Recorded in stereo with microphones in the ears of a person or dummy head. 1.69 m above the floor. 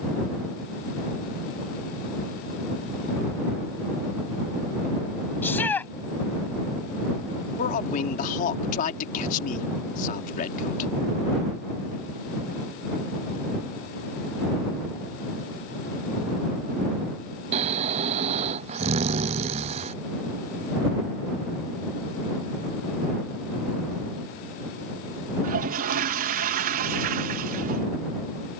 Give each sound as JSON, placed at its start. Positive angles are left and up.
{"t": 5.4, "sound": "a shout", "side_deg": 10}
{"t": 7.6, "sound": "a man speaking", "side_deg": 50}
{"t": 17.5, "sound": "snoring", "side_deg": -35}
{"t": 25.4, "sound": "a toilet flushing", "side_deg": -45}